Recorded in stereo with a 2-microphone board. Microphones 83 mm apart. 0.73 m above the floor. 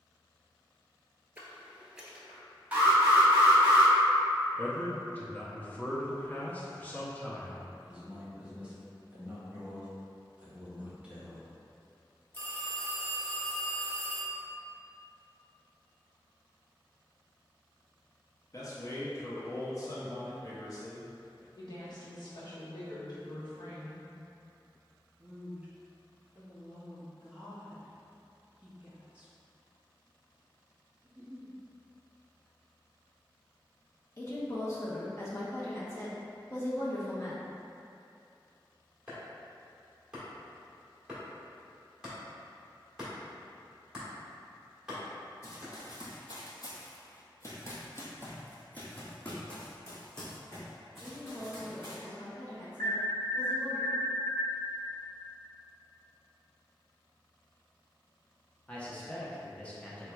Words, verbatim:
Edward did not refer to the past for some time. It is my business and not yours. I will not tell. Bess waved her old sunbonnet vigorously. He danced with special vigor to her refrain. Rude, for the love of God, he gasped. Adrian Bolsover, as my father had said, was a wonderful man.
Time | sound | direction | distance
1.4 | footsteps | 20° right (ahead or behind) | 0.8 m
2.7 | an alarm | 20° right (ahead or behind) | 1.0 m
4.6 | a man speaking | 20° left (ahead or behind) | 0.6 m
7.8 | a man speaking | 15° right (ahead or behind) | 1.0 m
12.3 | a phone ringing | 25° left (ahead or behind) | 1.0 m
18.5 | a man speaking | 40° left (ahead or behind) | 0.7 m
21.6 | a woman speaking | 55° left (ahead or behind) | 1.2 m
25.2 | a woman speaking | 15° right (ahead or behind) | 1.3 m
31.0 | a giggle | 30° right (ahead or behind) | 0.7 m
34.2 | a woman speaking | 35° left (ahead or behind) | 0.8 m
39.1 | chopping | 10° right (ahead or behind) | 1.6 m
45.4 | running footsteps | 40° left (ahead or behind) | 1.3 m
51.0 | a woman speaking | 25° left (ahead or behind) | 1.4 m
52.8 | an alarm | 50° left (ahead or behind) | 1.4 m
58.7 | a man speaking | 15° left (ahead or behind) | 0.8 m